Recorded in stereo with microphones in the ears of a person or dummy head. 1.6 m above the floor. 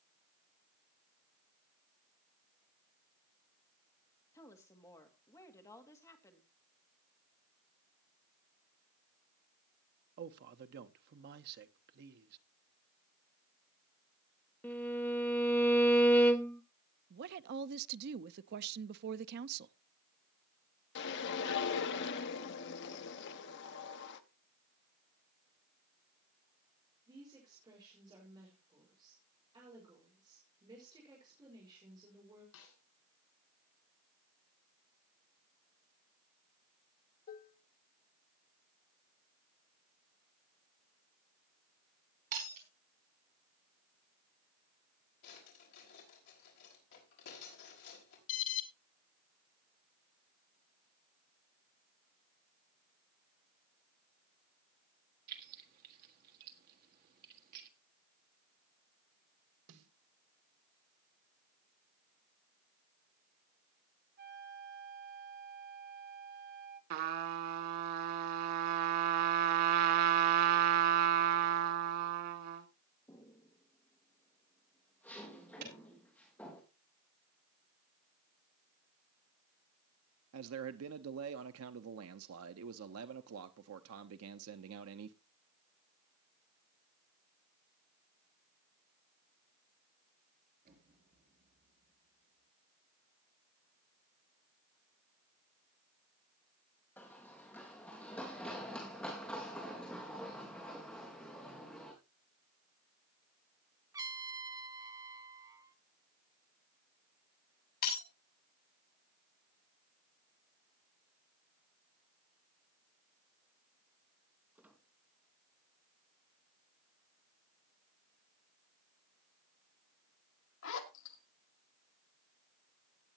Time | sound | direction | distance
4.3 | a woman speaking | 15° left (ahead or behind) | 2 m
10.2 | a man speaking | 55° right (ahead or behind) | 0.9 m
14.6 | a violin | 5° left (ahead or behind) | 1.0 m
17.1 | a woman speaking | 55° right (ahead or behind) | 0.6 m
20.9 | a whoosh | 60° left (ahead or behind) | 1.1 m
27.1 | a woman speaking | 20° right (ahead or behind) | 4.5 m
32.5 | a snare drum | 80° left | 5.5 m
37.3 | dishes clattering | 40° left (ahead or behind) | 1.5 m
42.3 | breaking glass | 45° right (ahead or behind) | 4.5 m
45.2 | a drawer | 55° left (ahead or behind) | 5 m
48.3 | an alarm | 65° left (ahead or behind) | 2 m
55.3 | keys jangling | 50° right (ahead or behind) | 1.7 m
59.7 | a snare drum | 70° right (ahead or behind) | 1.5 m
64.2 | a flute | 45° right (ahead or behind) | 1.5 m
66.9 | a trumpet | 50° right (ahead or behind) | 1.6 m
73.1 | footsteps | 15° left (ahead or behind) | 3.5 m
75.6 | a clap | 50° right (ahead or behind) | 10 m
80.3 | a man speaking | 75° right (ahead or behind) | 0.7 m
90.7 | an explosion | 50° right (ahead or behind) | 4.5 m
97.0 | running footsteps | 10° left (ahead or behind) | 3 m
103.9 | a trumpet | 20° right (ahead or behind) | 0.6 m
107.8 | breaking glass | 50° left (ahead or behind) | 7.5 m
114.5 | a squeak | 10° right (ahead or behind) | 4 m
120.6 | a zipper | 65° left (ahead or behind) | 1.9 m